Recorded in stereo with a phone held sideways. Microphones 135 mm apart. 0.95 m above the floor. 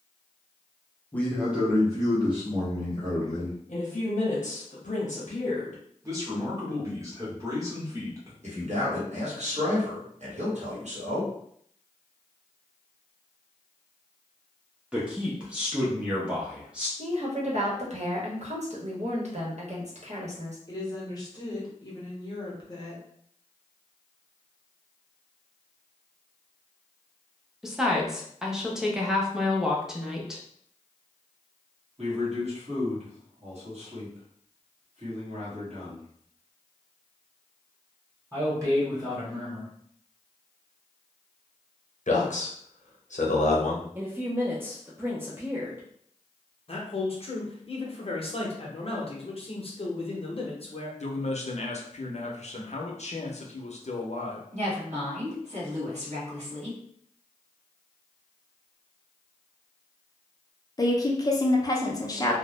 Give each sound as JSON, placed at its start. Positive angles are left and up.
{"t": 1.1, "sound": "a man speaking", "side_deg": 15, "distance_m": 0.6}
{"t": 3.7, "sound": "a woman speaking", "side_deg": 65, "distance_m": 0.8}
{"t": 6.0, "sound": "a man speaking", "side_deg": -25, "distance_m": 1.1}
{"t": 8.4, "sound": "a man speaking", "side_deg": -60, "distance_m": 1.2}
{"t": 14.9, "sound": "a man speaking", "side_deg": -10, "distance_m": 0.5}
{"t": 17.0, "sound": "a woman speaking", "side_deg": -60, "distance_m": 0.9}
{"t": 20.7, "sound": "a woman speaking", "side_deg": 30, "distance_m": 0.8}
{"t": 27.6, "sound": "a woman speaking", "side_deg": -5, "distance_m": 0.6}
{"t": 32.0, "sound": "a man speaking", "side_deg": -55, "distance_m": 1.3}
{"t": 38.3, "sound": "a man speaking", "side_deg": -25, "distance_m": 1.1}
{"t": 42.1, "sound": "a man speaking", "side_deg": 65, "distance_m": 0.8}
{"t": 44.0, "sound": "a woman speaking", "side_deg": -15, "distance_m": 0.5}
{"t": 46.7, "sound": "a man speaking", "side_deg": 45, "distance_m": 0.7}
{"t": 51.0, "sound": "a man speaking", "side_deg": 55, "distance_m": 0.5}
{"t": 54.5, "sound": "a woman speaking", "side_deg": -55, "distance_m": 1.3}
{"t": 60.8, "sound": "a woman speaking", "side_deg": 25, "distance_m": 0.5}